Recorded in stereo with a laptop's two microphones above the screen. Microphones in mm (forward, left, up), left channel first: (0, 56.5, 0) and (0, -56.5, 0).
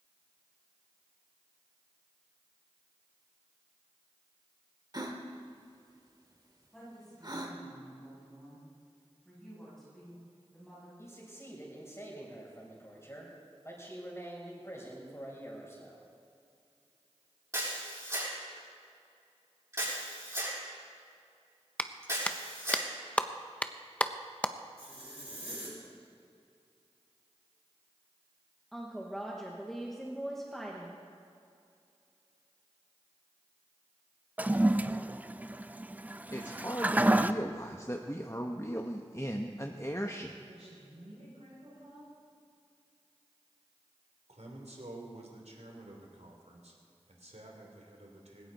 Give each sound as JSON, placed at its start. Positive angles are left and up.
{"t": 4.9, "sound": "a gasp", "side_deg": -40, "distance_m": 1.2}
{"t": 6.7, "sound": "a woman speaking", "side_deg": 5, "distance_m": 7.0}
{"t": 11.0, "sound": "a man speaking", "side_deg": 25, "distance_m": 4.0}
{"t": 17.5, "sound": "a camera shutter", "side_deg": -30, "distance_m": 7.5}
{"t": 21.8, "sound": "a clap", "side_deg": 10, "distance_m": 0.7}
{"t": 24.8, "sound": "a zipper", "side_deg": -60, "distance_m": 7.0}
{"t": 28.7, "sound": "a woman speaking", "side_deg": 5, "distance_m": 1.1}
{"t": 34.4, "sound": "a toilet flushing", "side_deg": -15, "distance_m": 0.5}
{"t": 36.3, "sound": "a man speaking", "side_deg": 25, "distance_m": 0.9}
{"t": 40.5, "sound": "a woman speaking", "side_deg": -80, "distance_m": 6.5}
{"t": 44.3, "sound": "a man speaking", "side_deg": -80, "distance_m": 3.0}